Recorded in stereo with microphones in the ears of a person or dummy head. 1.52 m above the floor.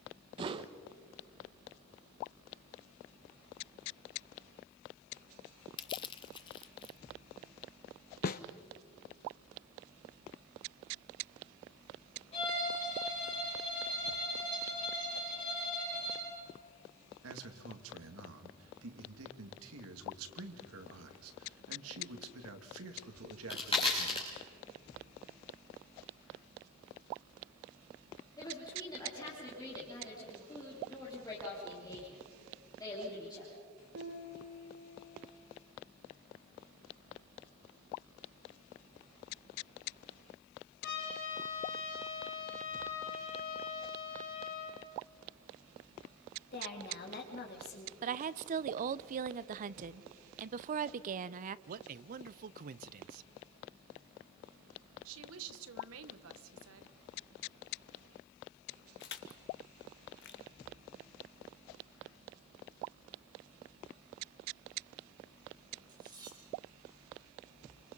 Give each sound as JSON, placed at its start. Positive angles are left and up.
{"t": 0.4, "sound": "a whoosh", "side_deg": -30, "distance_m": 0.8}
{"t": 5.8, "sound": "crushing", "side_deg": 30, "distance_m": 0.9}
{"t": 8.2, "sound": "a snare drum", "side_deg": 45, "distance_m": 0.7}
{"t": 12.3, "sound": "a violin", "side_deg": 30, "distance_m": 10.0}
{"t": 17.2, "sound": "a man speaking", "side_deg": -85, "distance_m": 2.0}
{"t": 23.2, "sound": "a crack", "side_deg": 30, "distance_m": 6.5}
{"t": 28.4, "sound": "a woman speaking", "side_deg": 20, "distance_m": 3.5}
{"t": 33.9, "sound": "a piano", "side_deg": -80, "distance_m": 9.0}
{"t": 40.8, "sound": "a trumpet", "side_deg": 60, "distance_m": 5.0}
{"t": 46.5, "sound": "a woman speaking", "side_deg": 50, "distance_m": 3.0}
{"t": 48.0, "sound": "a woman speaking", "side_deg": -45, "distance_m": 0.7}
{"t": 51.7, "sound": "a man speaking", "side_deg": -45, "distance_m": 0.5}
{"t": 55.0, "sound": "a woman speaking", "side_deg": -80, "distance_m": 1.5}
{"t": 59.0, "sound": "crushing", "side_deg": 60, "distance_m": 1.1}
{"t": 65.9, "sound": "cutlery clinking", "side_deg": -25, "distance_m": 3.5}